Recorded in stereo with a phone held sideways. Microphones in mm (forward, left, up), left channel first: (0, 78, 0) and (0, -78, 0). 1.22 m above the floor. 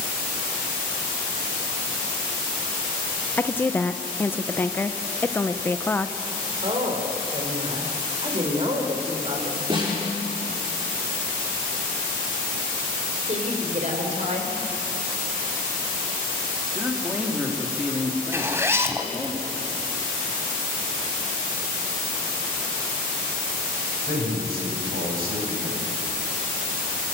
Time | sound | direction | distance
3.4 | a woman speaking | 15° left (ahead or behind) | 0.6 m
6.6 | a woman speaking | 40° right (ahead or behind) | 4 m
9.7 | a snare drum | 30° right (ahead or behind) | 8 m
13.3 | a woman speaking | 50° right (ahead or behind) | 4.5 m
16.8 | a man speaking | 5° right (ahead or behind) | 2.5 m
18.3 | a zipper | 15° right (ahead or behind) | 1.8 m
24.1 | a man speaking | 80° right | 7 m